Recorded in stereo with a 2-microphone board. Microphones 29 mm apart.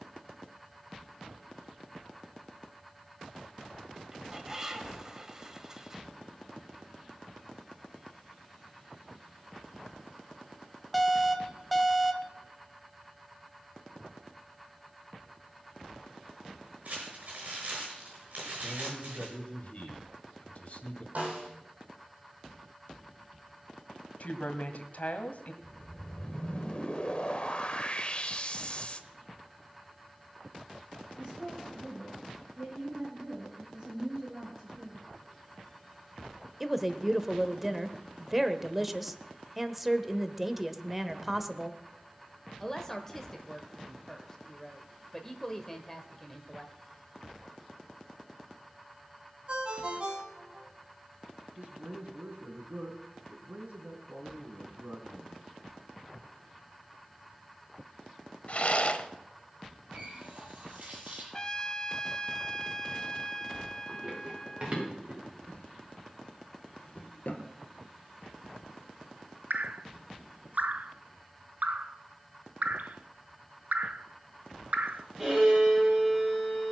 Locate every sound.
4.1 s a bird: 25° right (ahead or behind), 1.0 m
10.9 s an alarm: centre (ahead or behind), 1.2 m
16.9 s crumpling: 70° right (ahead or behind), 5.5 m
18.6 s a man speaking: 55° left (ahead or behind), 2 m
21.1 s a snare drum: 65° right (ahead or behind), 6.5 m
24.2 s a woman speaking: 65° left (ahead or behind), 1.8 m
25.6 s a whoosh: 40° left (ahead or behind), 1.0 m
31.2 s a woman speaking: 35° right (ahead or behind), 7 m
36.6 s a woman speaking: 10° right (ahead or behind), 1.0 m
42.6 s a woman speaking: 15° left (ahead or behind), 1.2 m
49.5 s a ringtone: 40° right (ahead or behind), 1.4 m
51.6 s a man speaking: 70° right (ahead or behind), 3.5 m
58.5 s a rattle: 45° left (ahead or behind), 0.9 m
59.9 s a running tap: 55° right (ahead or behind), 7.5 m
61.3 s a trumpet: 25° left (ahead or behind), 0.6 m
63.9 s running footsteps: 40° right (ahead or behind), 7 m
65.5 s a drawer: 55° left (ahead or behind), 2 m
69.5 s dripping: 75° right (ahead or behind), 0.7 m
75.2 s a violin: 20° right (ahead or behind), 8.5 m